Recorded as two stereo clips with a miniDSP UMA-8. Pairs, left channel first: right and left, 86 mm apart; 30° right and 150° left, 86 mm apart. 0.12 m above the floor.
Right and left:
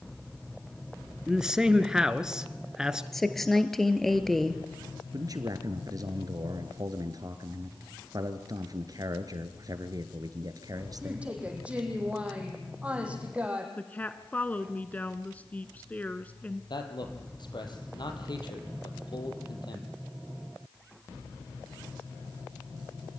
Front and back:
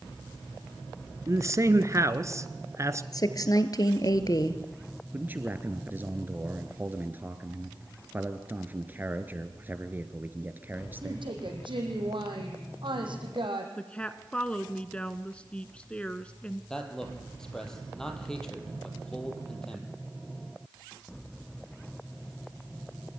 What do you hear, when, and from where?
1.3 s a man speaking: 170° left, 1.3 m
3.1 s a woman speaking: 5° right, 1.9 m
5.1 s a man speaking: 90° left, 2 m
11.0 s a woman speaking: 165° left, 5.5 m
13.8 s a woman speaking: 75° right, 1.1 m
16.7 s a man speaking: 115° right, 4.5 m